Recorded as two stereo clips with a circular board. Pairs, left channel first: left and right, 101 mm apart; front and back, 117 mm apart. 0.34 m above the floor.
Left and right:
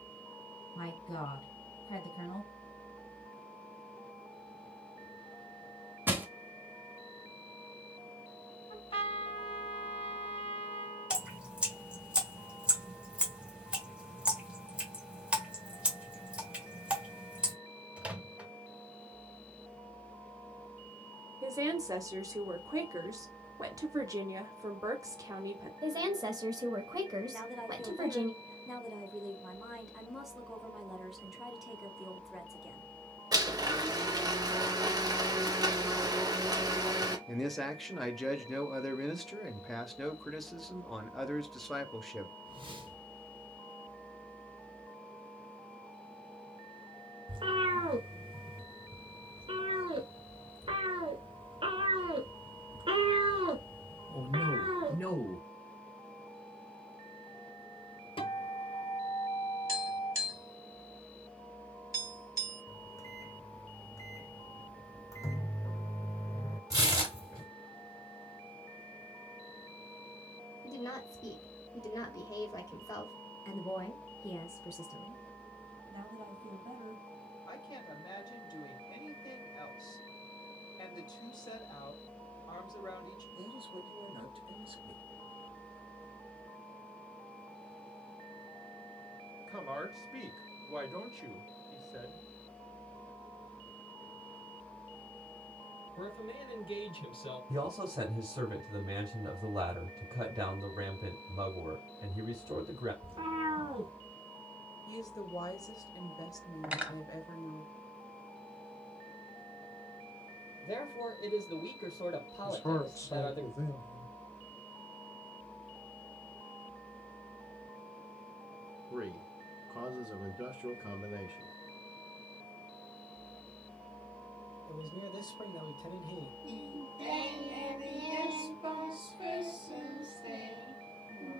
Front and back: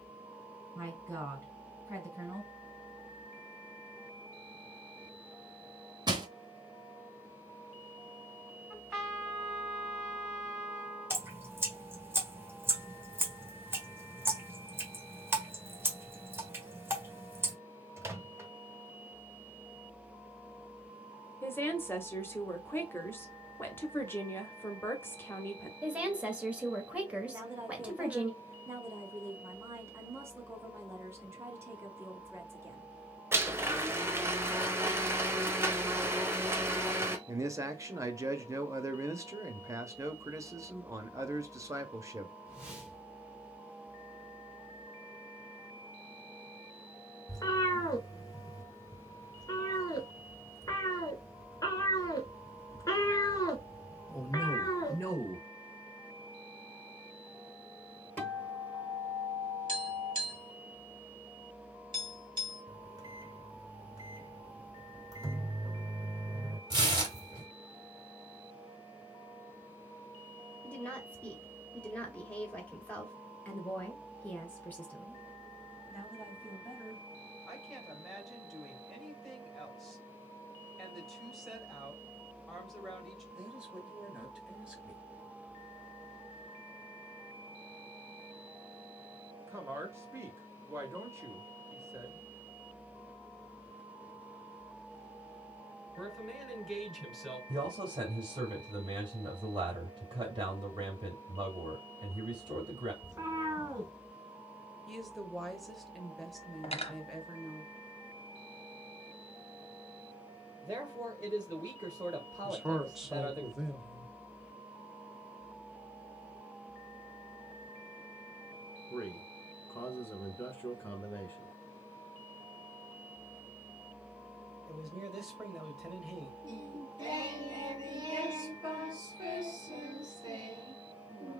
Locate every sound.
0.8 s a woman speaking: 115° left, 1.3 m
6.1 s crushing: 150° right, 0.9 m
8.7 s a trumpet: 85° left, 1.5 m
11.1 s dripping: 150° right, 1.2 m
18.0 s a microwave: 150° right, 0.8 m
21.4 s a woman speaking: 60° right, 1.2 m
25.8 s a woman speaking: 105° right, 1.4 m
27.3 s a woman speaking: 175° right, 1.2 m
33.3 s a blender: 120° right, 0.9 m
37.3 s a man speaking: 175° left, 0.9 m
42.4 s a whoosh: 100° right, 1.8 m
47.3 s a cat meowing: 60° right, 1.0 m
54.1 s a man speaking: 30° left, 1.3 m
58.2 s a guitar: 75° left, 1.5 m
59.7 s tapping: 140° right, 2.5 m
62.7 s a microwave: 135° left, 1.0 m
66.7 s tearing paper: 135° right, 2 m
70.6 s a woman speaking: 70° left, 1.7 m
73.5 s a woman speaking: 65° left, 0.9 m
75.9 s a woman speaking: 90° right, 2 m
77.5 s a woman speaking: 85° left, 1.8 m
83.3 s a man speaking: 95° right, 1.9 m
89.5 s a woman speaking: 175° right, 1.2 m
96.0 s a man speaking: 90° left, 1.7 m
97.5 s a man speaking: 135° right, 2 m
103.0 s a cat meowing: 120° right, 2 m
104.9 s a woman speaking: 90° left, 1.0 m
106.6 s cutlery clinking: 10° right, 0.9 m
110.6 s a man speaking: 115° left, 1.2 m
112.4 s a man speaking: 100° left, 1.2 m
118.9 s a man speaking: 35° right, 0.8 m
124.7 s a man speaking: 95° left, 1.5 m
126.4 s singing: 130° right, 1.7 m